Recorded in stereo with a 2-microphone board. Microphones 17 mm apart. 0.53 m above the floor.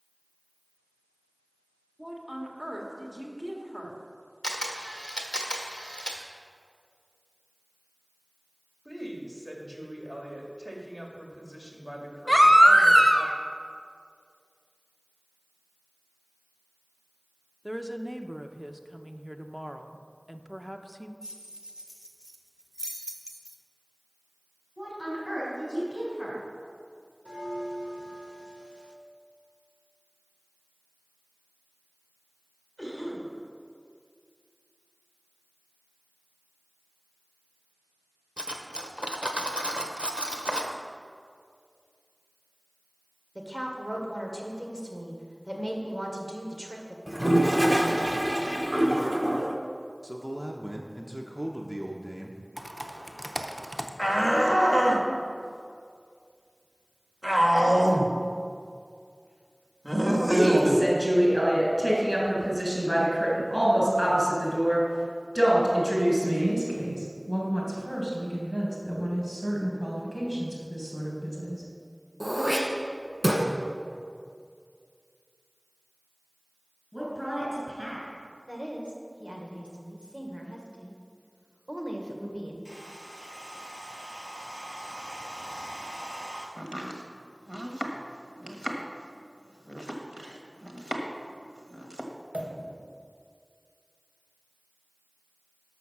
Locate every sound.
2.0 s a woman speaking: 35° right (ahead or behind), 2.0 m
4.4 s a camera shutter: 50° left (ahead or behind), 1.4 m
8.8 s a woman speaking: 45° right (ahead or behind), 2 m
12.3 s a baby crying: 25° left (ahead or behind), 0.8 m
17.6 s a woman speaking: 5° right (ahead or behind), 0.7 m
21.2 s keys jangling: 40° right (ahead or behind), 1.0 m
24.8 s a woman speaking: 50° right (ahead or behind), 3.5 m
27.2 s a bell: 60° right (ahead or behind), 1.0 m
32.8 s a cough: 35° left (ahead or behind), 3.5 m
38.4 s cutlery clinking: 75° right (ahead or behind), 0.9 m
43.4 s a woman speaking: 35° right (ahead or behind), 1.8 m
47.1 s a toilet flushing: centre (ahead or behind), 0.9 m
50.0 s a man speaking: 25° right (ahead or behind), 0.8 m
52.6 s typing on a keyboard: 15° right (ahead or behind), 0.7 m
54.0 s a shout: 25° left (ahead or behind), 1.8 m
60.3 s a woman speaking: 30° right (ahead or behind), 4 m
66.2 s a woman speaking: 15° right (ahead or behind), 3.5 m
72.2 s throat clearing: 5° right (ahead or behind), 1.9 m
76.9 s a woman speaking: 30° right (ahead or behind), 4 m
78.5 s a woman speaking: 60° right (ahead or behind), 1.9 m
82.7 s a hair dryer: 30° left (ahead or behind), 1.8 m
86.6 s chopping: 55° right (ahead or behind), 1.3 m
92.3 s a pop: 75° right (ahead or behind), 1.0 m